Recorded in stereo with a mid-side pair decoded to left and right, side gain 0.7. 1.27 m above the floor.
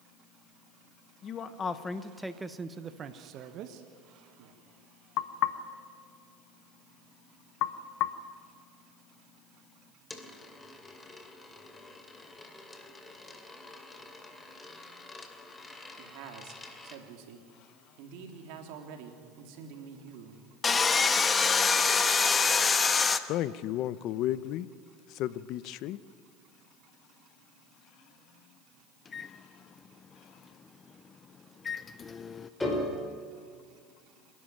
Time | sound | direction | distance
1.2 | a man speaking | 40° left | 1.7 m
5.2 | knocking | 65° left | 1.0 m
10.1 | a dropped coin | 20° left | 2.5 m
16.0 | a man speaking | 70° right | 3.5 m
20.6 | sawing | 25° left | 1.0 m
23.3 | a man speaking | 60° left | 0.7 m
29.1 | a microwave | 30° left | 0.7 m
32.6 | a piano | 15° left | 4 m